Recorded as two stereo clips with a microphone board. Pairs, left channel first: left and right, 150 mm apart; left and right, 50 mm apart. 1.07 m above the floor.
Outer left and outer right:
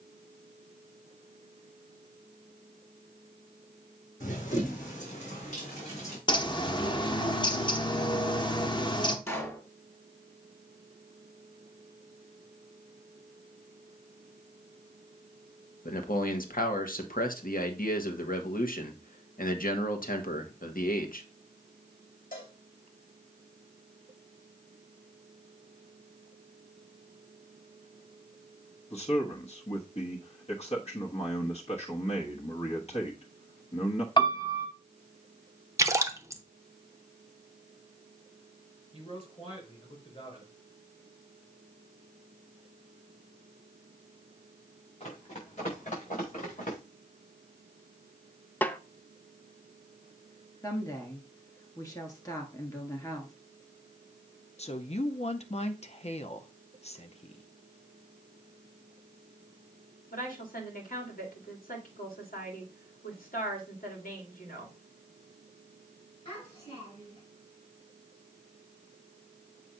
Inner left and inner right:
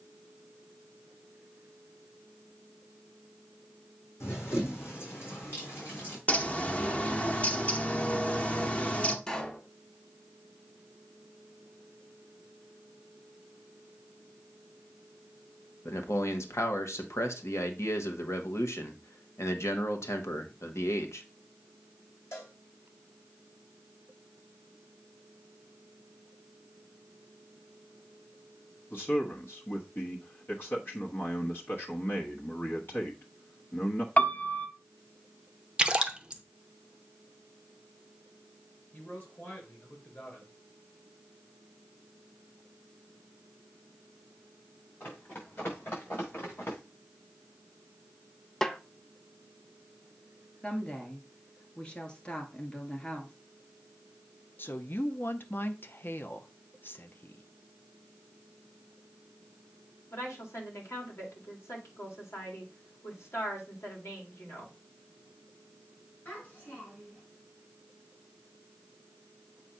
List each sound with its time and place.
4.2 s running footsteps: 60° left (ahead or behind), 3 m; by 6.2 s 50° left (ahead or behind), 4.5 m
6.3 s a bird: 30° left (ahead or behind), 0.8 m
9.3 s a pop: 15° left (ahead or behind), 1.8 m
15.8 s a man speaking: 70° left (ahead or behind), 1.1 m
22.3 s a cowbell: 70° left (ahead or behind), 2.5 m
28.9 s a man speaking: 45° left (ahead or behind), 1.0 m
34.2 s a piano: 30° left (ahead or behind), 0.8 m
35.8 s a splash: 20° right (ahead or behind), 0.7 m
38.9 s a man speaking: 35° left (ahead or behind), 3.5 m
45.0 s running footsteps: 45° left (ahead or behind), 5 m; by 46.8 s 55° left (ahead or behind), 4.5 m
48.6 s a snare drum: 10° left (ahead or behind), 0.5 m
50.6 s a woman speaking: 25° left (ahead or behind), 1.8 m
54.6 s a woman speaking: 45° left (ahead or behind), 0.7 m
60.1 s a woman speaking: 70° left (ahead or behind), 2.5 m
66.2 s a child speaking: 45° left (ahead or behind), 5.5 m